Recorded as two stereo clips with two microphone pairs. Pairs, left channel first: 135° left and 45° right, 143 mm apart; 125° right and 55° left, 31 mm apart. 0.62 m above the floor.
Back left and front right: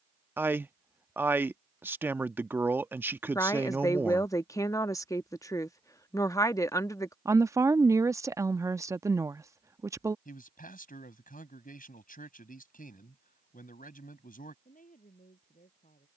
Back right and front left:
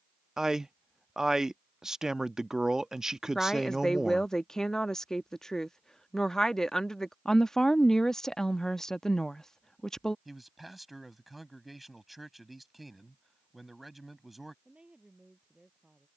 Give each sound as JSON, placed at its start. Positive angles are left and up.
{"t": 0.4, "sound": "a man speaking", "azimuth_deg": 10}
{"t": 3.4, "sound": "a woman speaking", "azimuth_deg": 175}
{"t": 7.2, "sound": "a woman speaking", "azimuth_deg": -70}
{"t": 10.2, "sound": "a man speaking", "azimuth_deg": 140}
{"t": 14.7, "sound": "a woman speaking", "azimuth_deg": 110}